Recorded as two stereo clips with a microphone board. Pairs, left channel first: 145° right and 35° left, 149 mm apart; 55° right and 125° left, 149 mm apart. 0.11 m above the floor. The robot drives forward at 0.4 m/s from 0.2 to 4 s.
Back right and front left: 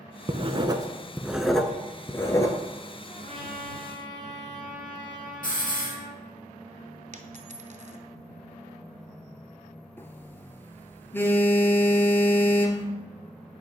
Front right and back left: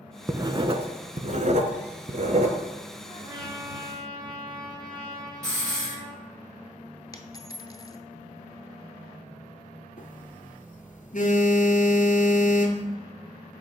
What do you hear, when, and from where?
0.3 s writing: 65° left, 0.6 m; by 2.6 s 150° left, 0.9 m
3.1 s a trumpet: 70° left, 2 m; by 6.2 s 80° left, 2 m
5.4 s a hiss: 145° right, 2.5 m
7.1 s a dropped coin: 10° left, 0.7 m
10.0 s a phone buzzing: 70° right, 1.1 m